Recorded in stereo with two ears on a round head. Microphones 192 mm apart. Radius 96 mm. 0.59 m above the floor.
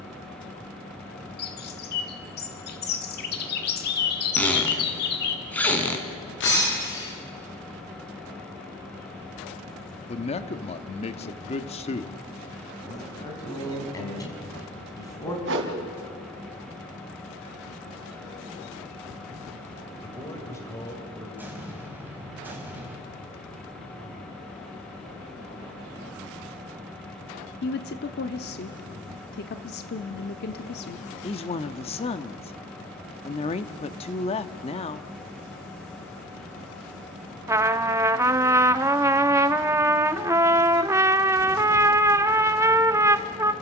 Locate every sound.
1.4 s a bird: 50° left (ahead or behind), 1.8 m
4.4 s a squeak: 10° left (ahead or behind), 1.8 m
6.4 s breaking glass: 60° left (ahead or behind), 10 m
10.1 s a man speaking: 30° left (ahead or behind), 0.9 m
12.8 s a man speaking: 15° left (ahead or behind), 4.5 m
15.5 s a whoosh: 55° right (ahead or behind), 2.5 m
20.0 s a man speaking: 15° left (ahead or behind), 3.5 m
21.4 s an explosion: 10° right (ahead or behind), 3.5 m
27.6 s a woman speaking: 50° left (ahead or behind), 0.9 m
31.2 s a woman speaking: 30° left (ahead or behind), 0.8 m
37.5 s a trumpet: 15° right (ahead or behind), 0.7 m